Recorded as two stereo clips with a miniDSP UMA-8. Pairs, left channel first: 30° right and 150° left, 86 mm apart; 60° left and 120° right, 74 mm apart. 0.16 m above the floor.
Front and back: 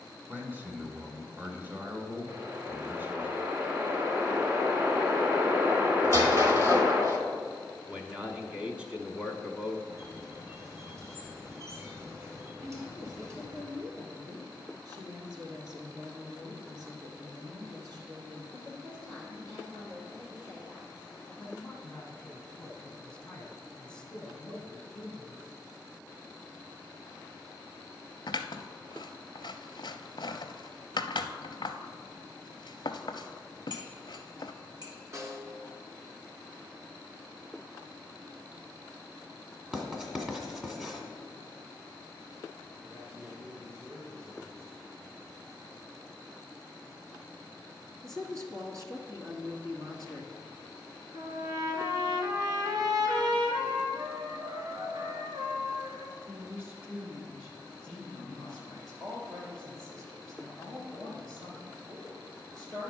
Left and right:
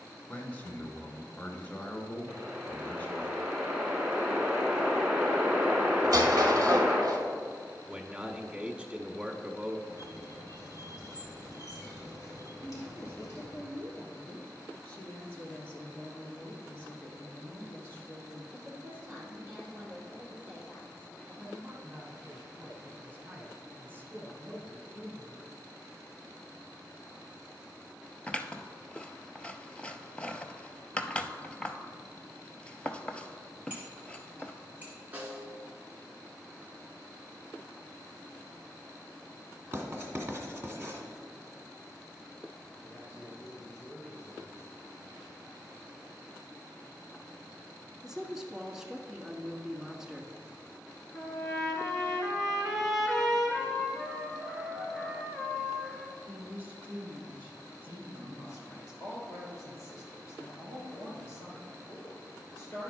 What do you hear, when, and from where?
0.3 s a man speaking: 105° left, 1.3 m
2.3 s a whoosh: 165° left, 1.5 m
6.0 s a squeak: 160° right, 1.4 m
7.9 s a man speaking: 165° right, 1.1 m
9.9 s a squeak: 100° left, 2.5 m
12.6 s a woman speaking: 130° left, 2.0 m
18.5 s a woman speaking: 170° left, 3 m
21.4 s a man speaking: 95° right, 1.4 m
28.3 s scissors: 15° right, 0.5 m
33.7 s cutlery clinking: 175° left, 2 m
35.1 s a snare drum: straight behind, 1.6 m
39.7 s writing: 135° right, 1.7 m
42.8 s a man speaking: 105° left, 2 m
48.0 s a man speaking: 160° left, 1.4 m
51.1 s a trumpet: 150° left, 1.6 m
56.2 s a woman speaking: 170° right, 1.9 m
57.9 s a woman speaking: 110° left, 3.5 m